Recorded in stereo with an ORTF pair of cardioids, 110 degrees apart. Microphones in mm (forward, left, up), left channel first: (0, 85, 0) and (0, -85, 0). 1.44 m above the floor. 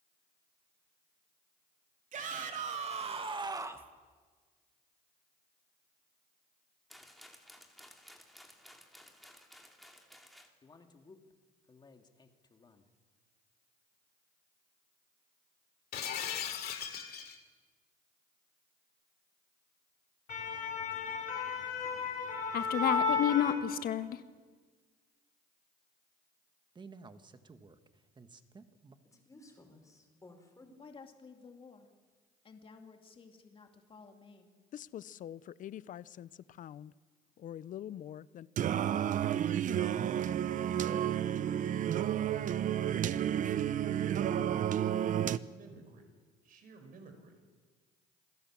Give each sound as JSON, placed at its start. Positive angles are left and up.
{"t": 2.1, "sound": "a shout", "azimuth_deg": -50, "distance_m": 3.5}
{"t": 6.9, "sound": "a rattle", "azimuth_deg": 0, "distance_m": 2.5}
{"t": 10.6, "sound": "a man speaking", "azimuth_deg": 25, "distance_m": 2.5}
{"t": 15.9, "sound": "breaking glass", "azimuth_deg": 70, "distance_m": 2.5}
{"t": 20.3, "sound": "a siren", "azimuth_deg": 50, "distance_m": 5.5}
{"t": 22.5, "sound": "a woman speaking", "azimuth_deg": 60, "distance_m": 1.4}
{"t": 26.8, "sound": "a man speaking", "azimuth_deg": -25, "distance_m": 1.6}
{"t": 29.1, "sound": "a woman speaking", "azimuth_deg": 20, "distance_m": 5.5}
{"t": 30.8, "sound": "a woman speaking", "azimuth_deg": 30, "distance_m": 2.5}
{"t": 34.7, "sound": "a woman speaking", "azimuth_deg": 50, "distance_m": 0.6}
{"t": 38.6, "sound": "singing", "azimuth_deg": -55, "distance_m": 0.7}
{"t": 45.5, "sound": "a man speaking", "azimuth_deg": -55, "distance_m": 5.0}